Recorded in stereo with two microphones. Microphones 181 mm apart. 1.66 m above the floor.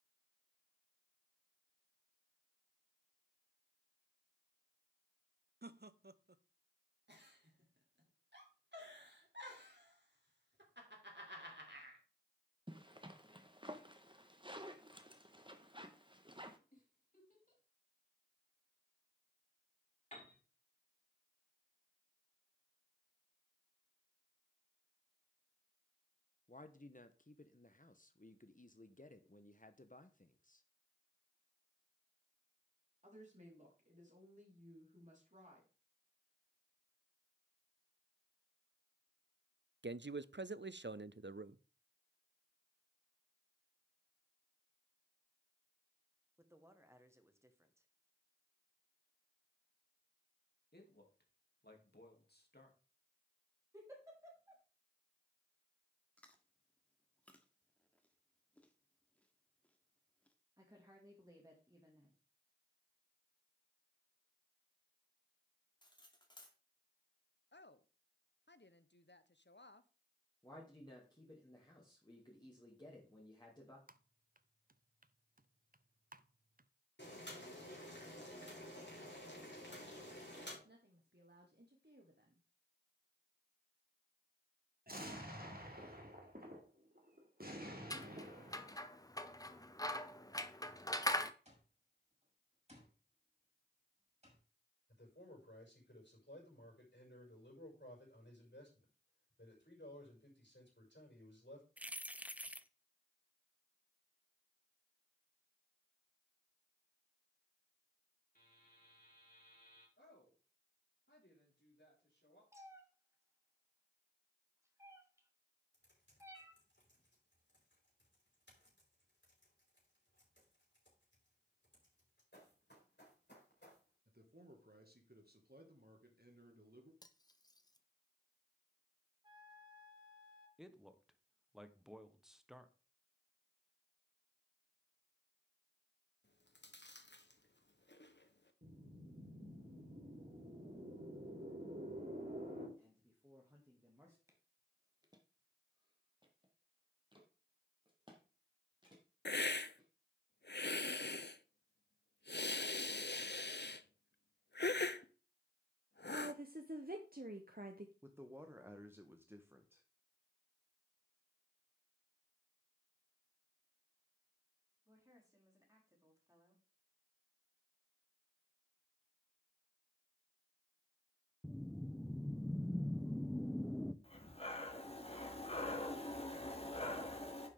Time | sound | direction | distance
5.6 | laughter | 60° right (ahead or behind) | 0.6 m
7.1 | a giggle | 70° right (ahead or behind) | 3 m
12.7 | a zipper | 25° right (ahead or behind) | 1.2 m
16.7 | a giggle | 45° left (ahead or behind) | 5.5 m
20.1 | a piano | 40° left (ahead or behind) | 5.5 m
26.5 | a man speaking | 45° left (ahead or behind) | 0.8 m
33.0 | a woman speaking | 40° right (ahead or behind) | 4 m
39.8 | a man speaking | 80° right | 0.5 m
46.4 | a man speaking | 15° right (ahead or behind) | 1.4 m
50.7 | a man speaking | 60° left (ahead or behind) | 2.5 m
53.7 | a giggle | 20° right (ahead or behind) | 4 m
56.2 | chewing | 10° left (ahead or behind) | 1.3 m
60.6 | a woman speaking | 20° right (ahead or behind) | 2 m
65.8 | cutlery clinking | 25° left (ahead or behind) | 2 m
67.5 | a woman speaking | 75° left (ahead or behind) | 0.8 m
70.4 | a man speaking | 25° left (ahead or behind) | 2.5 m
73.9 | typing on a keyboard | 50° right (ahead or behind) | 0.5 m
77.0 | boiling | 75° left (ahead or behind) | 4 m
80.7 | a woman speaking | 65° right (ahead or behind) | 1.4 m
84.9 | an explosion | 55° right (ahead or behind) | 2 m
87.9 | scissors | 20° left (ahead or behind) | 0.8 m
91.5 | an alarm clock | 35° right (ahead or behind) | 6 m
94.9 | a man speaking | 75° left (ahead or behind) | 6 m
101.8 | keys jangling | 5° right (ahead or behind) | 0.5 m
108.3 | a buzzer | 50° left (ahead or behind) | 5 m
110.0 | a woman speaking | 80° left | 4.5 m
112.5 | a cat meowing | 15° right (ahead or behind) | 2.0 m
115.7 | typing on a keyboard | 80° left | 5 m
122.3 | running footsteps | 65° left (ahead or behind) | 5 m
124.0 | a man speaking | 60° right (ahead or behind) | 1.8 m
127.0 | cutlery clinking | 20° left (ahead or behind) | 0.9 m
129.2 | a flute | 25° right (ahead or behind) | 1.7 m
130.6 | a man speaking | centre (ahead or behind) | 1.0 m
136.2 | chewing | 75° left (ahead or behind) | 1.1 m
138.6 | a whoosh | 50° right (ahead or behind) | 3.5 m
142.8 | a man speaking | 15° right (ahead or behind) | 2 m
144.3 | footsteps | 15° right (ahead or behind) | 1.7 m
149.2 | a hiss | 70° left (ahead or behind) | 0.6 m
156.1 | a woman speaking | 55° right (ahead or behind) | 0.9 m
158.0 | a man speaking | 10° right (ahead or behind) | 1.0 m
164.8 | a woman speaking | 20° right (ahead or behind) | 4.5 m
171.4 | a whoosh | 5° left (ahead or behind) | 0.7 m
174.0 | breathing | 35° left (ahead or behind) | 1.4 m